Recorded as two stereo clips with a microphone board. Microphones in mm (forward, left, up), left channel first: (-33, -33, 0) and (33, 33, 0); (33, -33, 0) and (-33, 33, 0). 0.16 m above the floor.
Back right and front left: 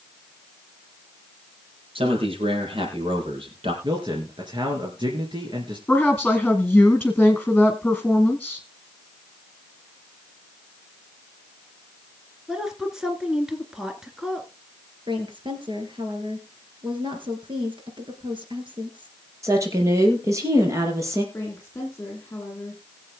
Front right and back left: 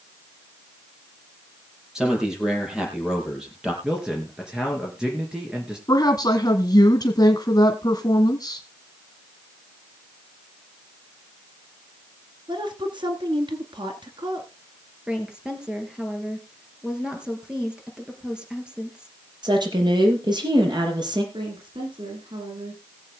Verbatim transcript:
Some of these rare happy rovers, Don- Milton, a town of dignity and dis- Perhaps I have you to thank for that performance? Let us put something into the pot to cook. Frank Spencer, however, was not so pleased at the proposed absence. Such a canoe is hewn out of a sink. Frank Spencer, however,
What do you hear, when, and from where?
1.9 s a man speaking: 50° left, 5 m
3.8 s a man speaking: 55° left, 3 m
5.9 s a woman speaking: 55° right, 1.7 m
12.5 s a woman speaking: 130° left, 2 m
15.1 s a woman speaking: 55° left, 3.5 m
19.4 s a woman speaking: 100° left, 4.5 m
21.3 s a woman speaking: 155° left, 7.5 m